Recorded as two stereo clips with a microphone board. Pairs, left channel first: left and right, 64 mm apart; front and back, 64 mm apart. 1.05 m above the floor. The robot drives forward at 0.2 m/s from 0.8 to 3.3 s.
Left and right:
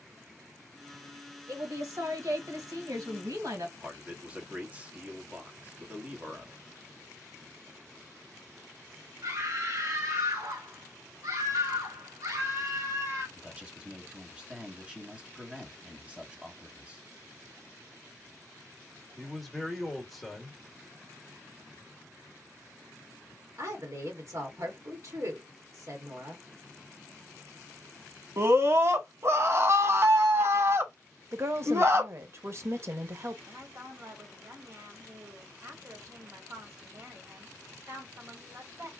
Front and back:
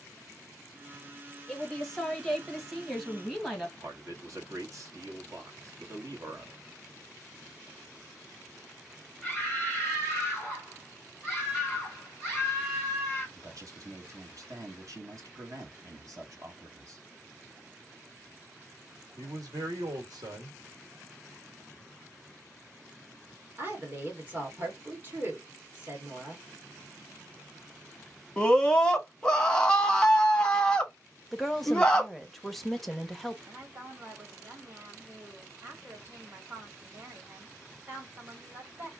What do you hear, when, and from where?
1.5 s a woman speaking: 85° right, 1.7 m; by 3.7 s 100° right, 1.7 m
3.8 s a man speaking: 160° right, 1.3 m
9.2 s a scream: 105° right, 1.7 m
13.4 s a man speaking: 160° right, 1.7 m
19.2 s a man speaking: 175° left, 1.3 m
23.6 s a woman speaking: 125° right, 1.8 m
28.4 s a scream: 80° right, 1.0 m
31.3 s a woman speaking: 90° right, 0.7 m
33.5 s a woman speaking: 130° right, 2.5 m